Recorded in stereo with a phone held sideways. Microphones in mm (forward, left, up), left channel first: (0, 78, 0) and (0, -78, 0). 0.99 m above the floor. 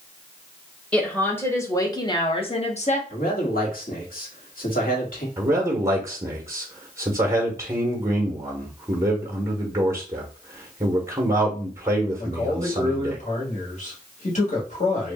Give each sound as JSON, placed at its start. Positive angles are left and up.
{"t": 0.9, "sound": "a woman speaking", "side_deg": 5, "distance_m": 1.3}
{"t": 3.1, "sound": "a man speaking", "side_deg": 65, "distance_m": 1.7}
{"t": 5.4, "sound": "a man speaking", "side_deg": -20, "distance_m": 1.1}
{"t": 12.2, "sound": "a man speaking", "side_deg": 50, "distance_m": 1.9}